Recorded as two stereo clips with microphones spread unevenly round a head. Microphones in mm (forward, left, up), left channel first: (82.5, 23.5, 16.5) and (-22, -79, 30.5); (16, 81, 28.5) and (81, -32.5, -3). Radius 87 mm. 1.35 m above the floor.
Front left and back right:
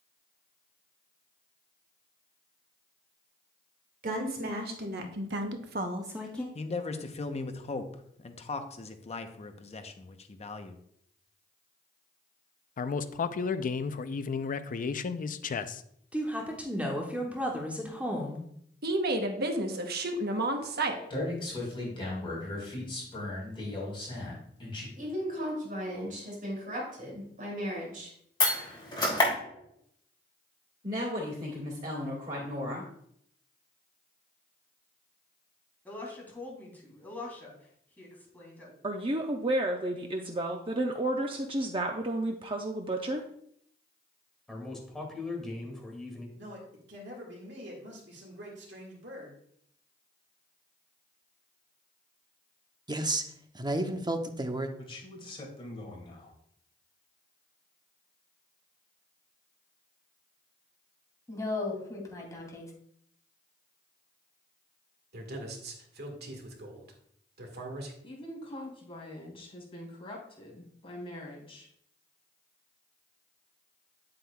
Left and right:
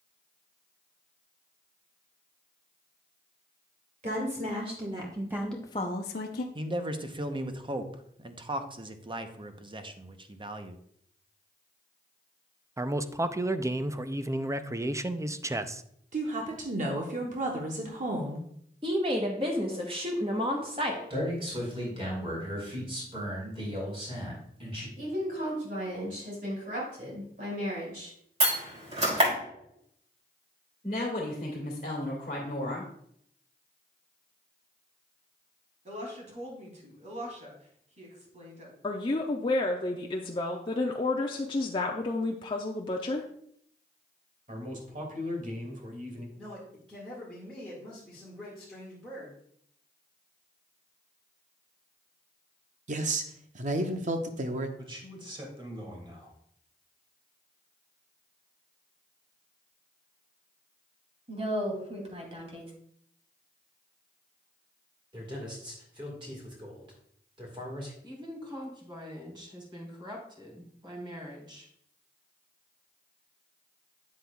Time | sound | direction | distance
4.0 | a woman speaking | 110° right | 2 m
6.5 | a man speaking | 5° right | 0.9 m
12.8 | a man speaking | 10° left | 0.6 m
16.1 | a woman speaking | 55° right | 1.1 m
18.8 | a woman speaking | 125° right | 1.0 m
21.1 | a man speaking | 10° right | 4.5 m
25.0 | a woman speaking | 100° right | 5 m
28.4 | a door slam | 20° right | 5 m
30.8 | a woman speaking | 175° left | 2.0 m
35.9 | a woman speaking | 35° right | 3.5 m
38.8 | a woman speaking | straight behind | 0.5 m
44.5 | a man speaking | 40° right | 2.5 m
46.4 | a man speaking | 150° right | 1.9 m
52.9 | a man speaking | 70° right | 0.8 m
54.8 | a man speaking | 10° right | 2.5 m
61.3 | a woman speaking | 20° right | 3 m
65.1 | a man speaking | 125° right | 1.7 m
68.0 | a woman speaking | 5° right | 4 m